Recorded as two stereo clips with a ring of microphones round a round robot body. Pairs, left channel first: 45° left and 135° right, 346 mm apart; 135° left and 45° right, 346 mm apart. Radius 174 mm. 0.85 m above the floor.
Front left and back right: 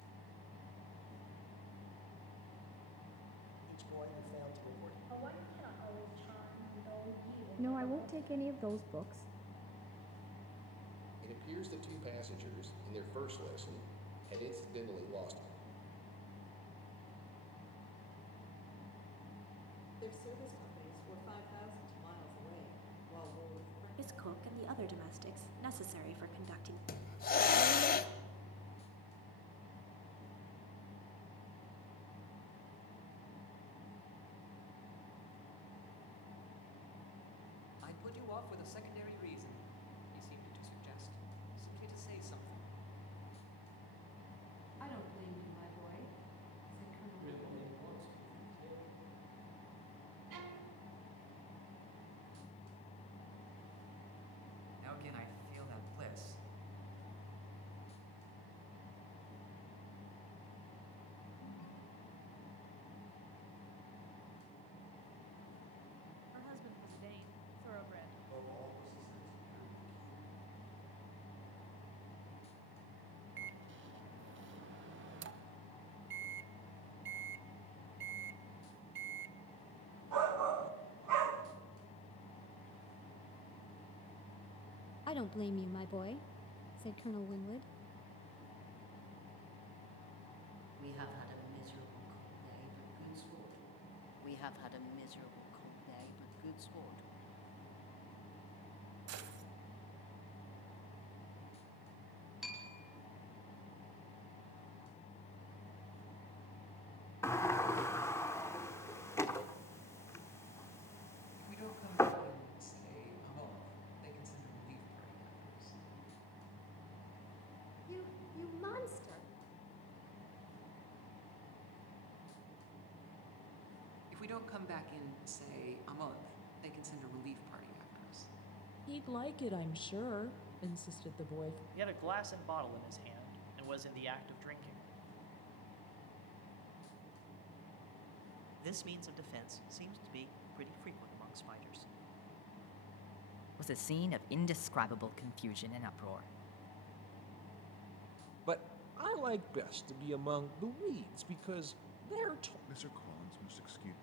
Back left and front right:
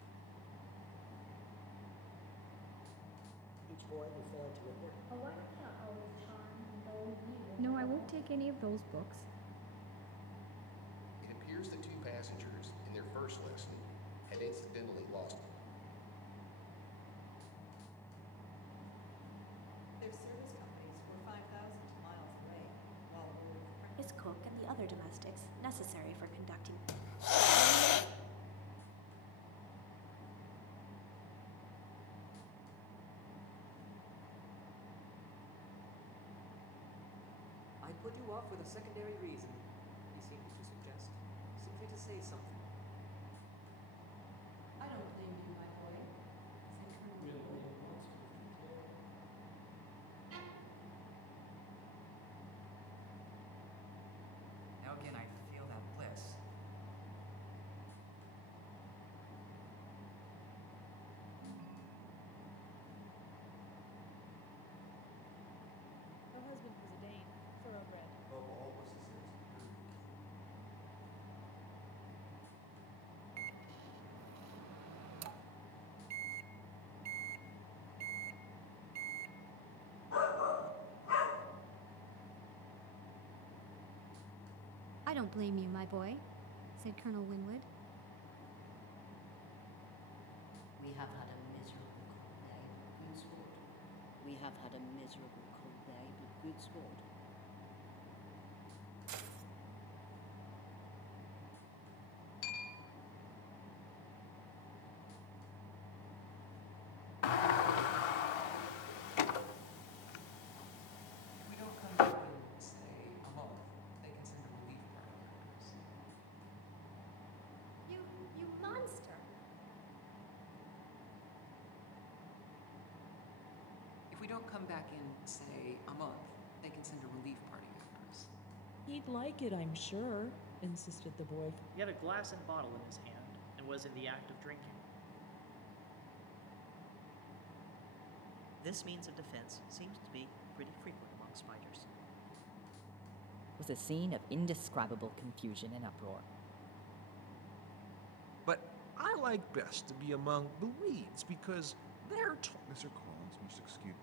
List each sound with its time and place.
3.7 s a man speaking: 50° left, 2.5 m; by 5.0 s 70° left, 3 m
5.1 s a woman speaking: 130° right, 4.5 m
7.6 s a woman speaking: 55° right, 0.7 m
11.2 s a man speaking: 150° left, 4 m
14.3 s a cowbell: 80° left, 4.5 m
20.0 s a woman speaking: 120° left, 3 m
24.0 s a woman speaking: 85° right, 1.9 m
26.9 s a hiss: 105° left, 1.0 m
37.8 s a man speaking: 35° left, 3 m
44.8 s a woman speaking: 40° right, 7 m
47.2 s a man speaking: 155° right, 9 m
50.3 s a violin: 100° right, 3.5 m
54.8 s a man speaking: 90° right, 4 m
61.4 s a ringtone: straight ahead, 4 m
66.3 s a woman speaking: 155° right, 1.3 m
68.2 s a man speaking: 135° right, 5.5 m
73.4 s a microwave: 80° right, 1.0 m
80.1 s a shout: 170° right, 2 m
85.1 s a woman speaking: 25° right, 0.7 m
90.8 s a man speaking: 175° left, 5.5 m
94.2 s a man speaking: 60° left, 1.4 m
99.1 s a gunshot: 85° right, 1.8 m
102.4 s a bell: 135° left, 6.5 m
107.2 s a sliding door: 130° left, 1.3 m
111.4 s a woman speaking: 110° left, 5.5 m
117.9 s a woman speaking: 35° right, 3 m
124.1 s a woman speaking: straight behind, 2 m
128.9 s a woman speaking: 95° left, 0.9 m
131.7 s a man speaking: 105° right, 1.6 m
138.6 s a man speaking: 95° right, 1.0 m
143.6 s a man speaking: 30° left, 0.6 m
148.5 s a man speaking: 65° right, 0.5 m
152.7 s a man speaking: 5° left, 0.7 m